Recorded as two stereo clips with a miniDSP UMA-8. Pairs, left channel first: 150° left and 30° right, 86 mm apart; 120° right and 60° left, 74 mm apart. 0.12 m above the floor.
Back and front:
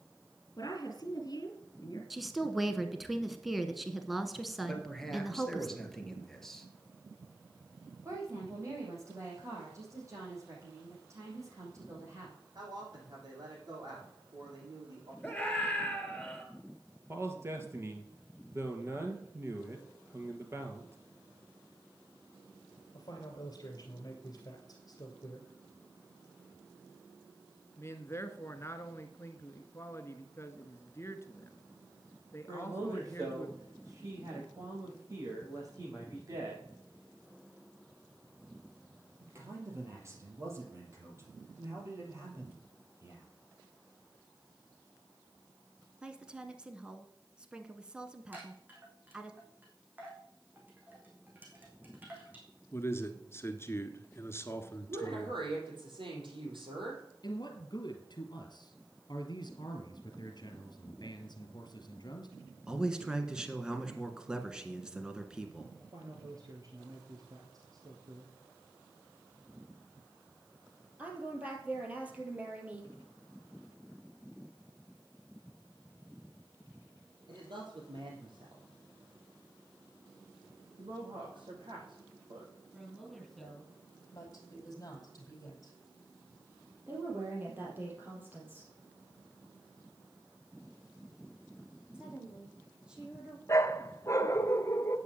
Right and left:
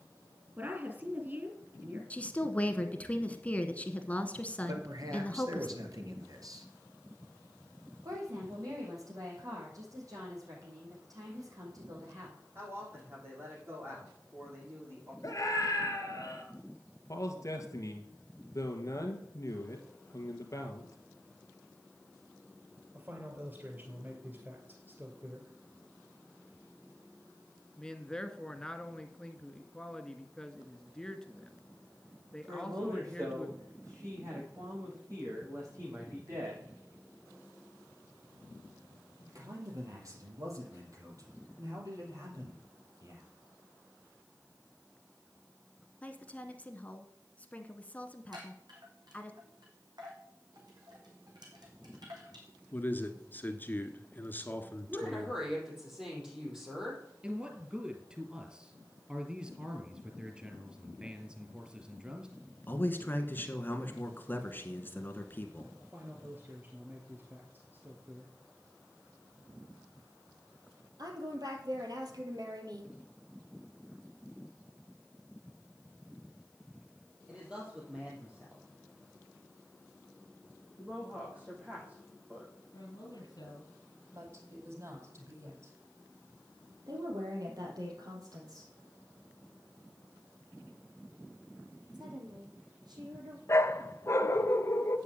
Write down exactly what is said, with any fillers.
What I have seen of you, and your... She still wavered between the fear that she had lost her son but perhaps and the hopeless... there was nothing in this. For example, Mary wants to buy a car, just as John is reckoning that the time has come to build a house. How often have they let it go out before they knew the... Paul's destiny, though none knew it, hung in the balance. A final illustration will make these facts still clear. Men therefore not only cling to equality because it is dear to them, they For also adhere so, to it. She had a qualm of fear lest he might be dead. Kind of an accident, wasn't it, Redcoat? And how did it happen? Yeah. Place the turnips in whole, sprinkle with salt and pepper, add a... What is it? Said Jude, in a softened tone. We're in a hurry if it's the same to you, sir. And what good to us are these armies with their generals and bands and horses and drums? Always trying to show how much more clever she is than other people. A final illustration will make these facts still clear. I'm going back there and ask her to marry me. It is thus with Mademoiselle. The Mohawks surpassed, but for a moment or so, but it was not to be yet. They were wearing it that day at Constance. Suddenly, she heard a...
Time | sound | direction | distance
0.6 | a woman speaking | 120° left | 3 m
2.1 | a woman speaking | 120° right | 1.0 m
4.7 | a man speaking | 65° left | 2.5 m
8.1 | a woman speaking | 20° left | 6 m
12.6 | a man speaking | 5° left | 7 m
15.2 | a scream | 120° right | 2.5 m
17.1 | a man speaking | 85° right | 2 m
22.9 | a man speaking | 120° left | 2.5 m
27.8 | a man speaking | 165° left | 1.2 m
32.5 | a man speaking | 15° left | 7 m
39.2 | a man speaking | 25° left | 3.5 m
46.0 | a woman speaking | 90° right | 1.1 m
48.3 | a chime | 40° left | 3.5 m
52.7 | a man speaking | 170° right | 1.4 m
54.9 | a woman speaking | 25° right | 5 m
57.2 | a man speaking | 135° left | 2 m
62.7 | a man speaking | 100° right | 1.4 m
65.8 | a man speaking | straight ahead | 1.9 m
71.0 | a woman speaking | 40° left | 3 m
77.3 | a man speaking | 15° right | 3 m
80.8 | a woman speaking | 10° right | 6.5 m
82.7 | a man speaking | 120° right | 3 m
84.1 | a woman speaking | 100° left | 5 m
86.9 | a woman speaking | 35° left | 4 m
91.9 | a woman speaking | 50° left | 4.5 m
93.5 | a dog barking | 165° right | 0.8 m